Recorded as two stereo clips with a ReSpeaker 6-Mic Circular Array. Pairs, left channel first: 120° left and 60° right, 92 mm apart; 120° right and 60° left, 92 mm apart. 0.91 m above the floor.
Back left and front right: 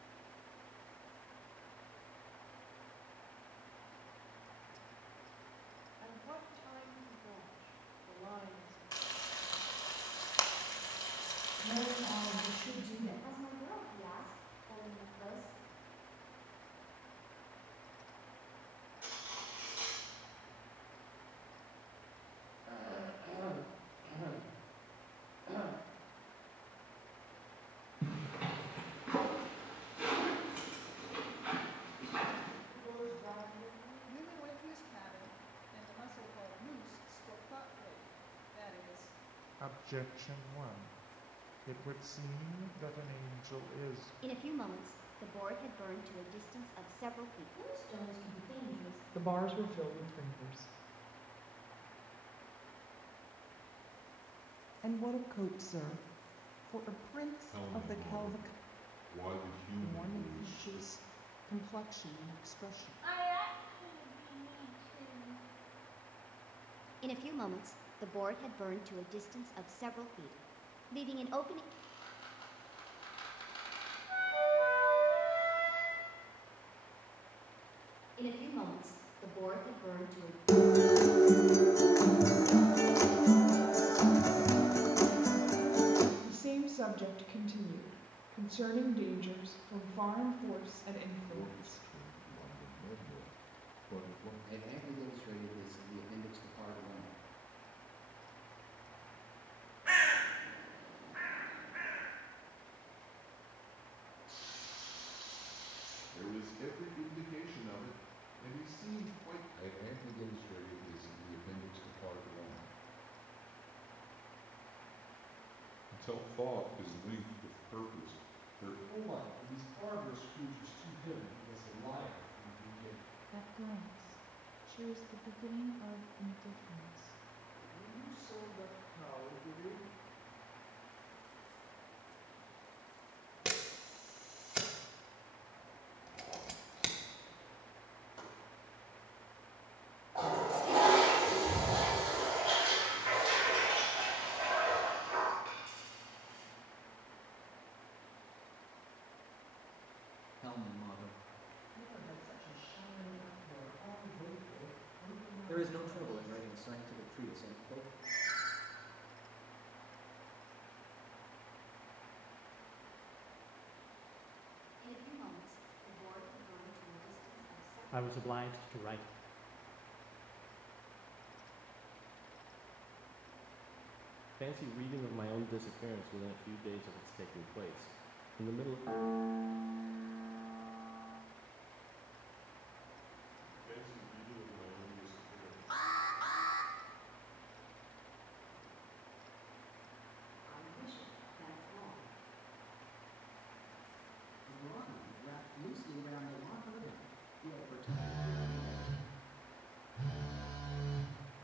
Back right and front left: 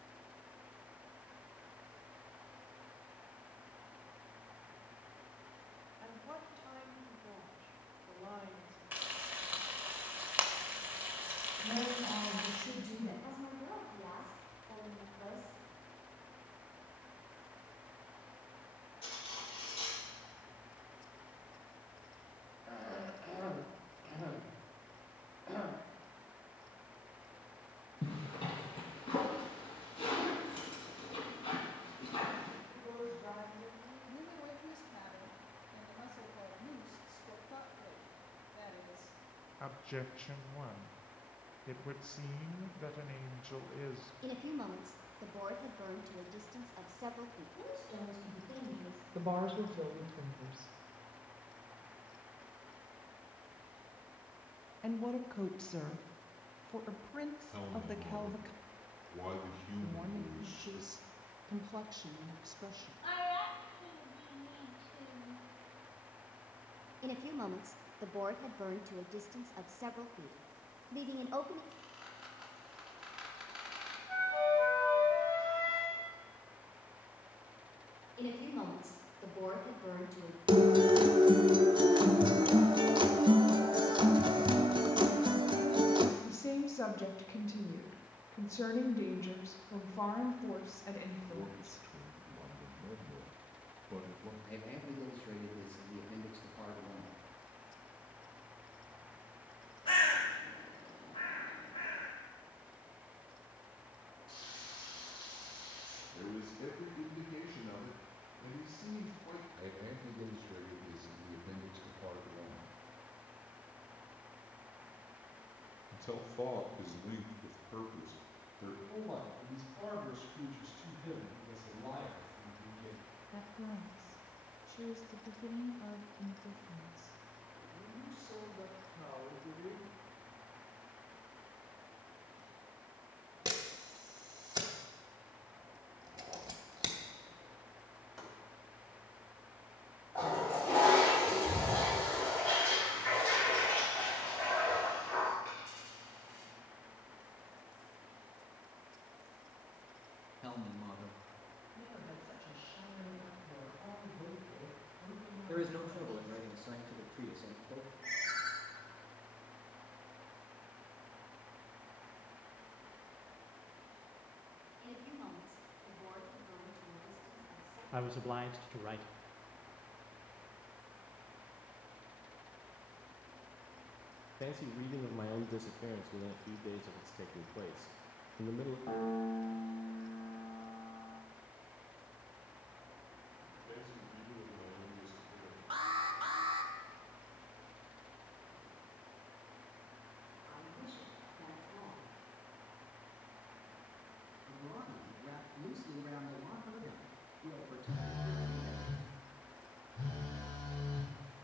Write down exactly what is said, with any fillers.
And what time to watch the lines? No, uh, you should do that. As my girl, yes. And plus, He goes rapidly. Moving away from his cabin, and the muscle called moose spoke thoughtfully. That is, Objection one. It would seem that an angel is. In a few moments, the board had burned to a distance of several feet. Moonstones can be dangerous. The bars were filled with sprinklers. And what a coat, sir, for a prince Tell of me, the Mother, Calvic. why the human Warming race- features, complexion, and expression. I actually need to. In a few moments, the board had burned to a distance of several feet, leaving an opening. In a few moments, the board had burned to a. The same subject continued, concerning dangers from foreign force and influence. But what I've amply illustrated this in the appendix to part one. There is every indication of it, and he seemed quite. I've amply illustrated this in the appendix to part one. Until thought is linked with purpose, there. Oh what? These barbarous creatures too heavy for this liar from being. That glance shows the beginning of indifference. Will you sell that cow, Billy? Tell me, Mother. Never had such a shining uproar all lately. There is no trouble in writing a scientific treatise on both. In a few moments, the board had burned to a distance of several. I was obliged to write. Fancy reading of my own disappearance within a few days of its taking place. In the middle of. Fancy reading of my own disappearance. I wish it. That's all. A broglie wrapped loosely around the lock of a gun will protect.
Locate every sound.
6.0 s a woman speaking: 15° right, 1.7 m
8.9 s frying: 115° left, 0.8 m
11.6 s a woman speaking: 70° right, 5 m
13.2 s a woman speaking: 175° right, 3.5 m
19.0 s cutlery clinking: 130° right, 2 m
22.7 s a cough: 40° right, 2.0 m
28.0 s a zipper: 135° right, 3 m
32.7 s a woman speaking: 80° right, 5 m
34.1 s a woman speaking: 155° right, 1.3 m
39.6 s a man speaking: 50° right, 0.6 m
44.2 s a woman speaking: 15° left, 0.8 m
47.6 s a woman speaking: 155° right, 3 m
49.1 s a woman speaking: 45° left, 1.0 m
54.8 s a woman speaking: 165° left, 0.7 m
57.5 s a man speaking: 25° right, 1.9 m
59.8 s a woman speaking: 85° left, 0.5 m
63.0 s a child speaking: 110° right, 1.2 m
67.0 s a woman speaking: 30° left, 0.5 m
71.7 s a squeak: 145° left, 1.6 m
74.1 s a flute: 55° right, 4.5 m
78.2 s a woman speaking: 175° right, 2.5 m
80.5 s a guitar: 70° left, 0.6 m
86.2 s a woman speaking: 65° right, 1.1 m
91.2 s a man speaking: 135° left, 0.9 m
94.4 s a man speaking: 50° right, 1.6 m
99.8 s a bird: 135° right, 2.5 m
104.3 s frying: 85° right, 5 m
106.1 s a man speaking: 145° right, 1.3 m
109.5 s a man speaking: 95° left, 1.2 m
115.9 s a man speaking: 170° right, 1.2 m
118.9 s a man speaking: 35° right, 4.5 m
123.3 s a woman speaking: 80° right, 0.7 m
127.6 s a man speaking: 175° right, 2.5 m
133.4 s a camera shutter: 20° left, 0.9 m
138.2 s chopping: 150° left, 3.5 m
140.2 s a toilet flushing: 50° right, 2.5 m
145.4 s a dropped coin: 60° right, 5 m
150.4 s a man speaking: 160° left, 1.3 m
151.8 s a woman speaking: straight behind, 4.5 m
155.5 s a man speaking: 15° right, 1.1 m
158.0 s a ringtone: 160° left, 2.0 m
164.8 s a woman speaking: 10° right, 2 m
167.9 s a man speaking: 115° left, 0.6 m
174.4 s a man speaking: 110° right, 0.5 m
178.9 s a piano: 120° right, 1.6 m
183.7 s a man speaking: 135° right, 3.5 m
185.7 s an alarm: 85° left, 0.8 m
190.4 s a woman speaking: 155° right, 2.5 m
194.5 s a man speaking: 105° left, 1.7 m
197.9 s a phone buzzing: 170° right, 3 m